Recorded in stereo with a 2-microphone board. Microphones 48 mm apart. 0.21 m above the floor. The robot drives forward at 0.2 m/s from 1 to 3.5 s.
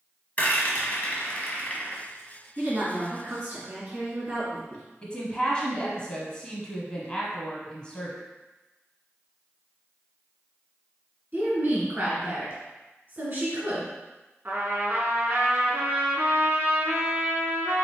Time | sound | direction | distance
0.4 | a rattle | 35° left (ahead or behind) | 0.9 m
2.6 | a woman speaking | 35° right (ahead or behind) | 1.8 m
5.0 | a woman speaking | 20° left (ahead or behind) | 1.0 m
11.3 | a woman speaking | 35° right (ahead or behind) | 1.7 m
14.4 | a trumpet | 45° right (ahead or behind) | 0.9 m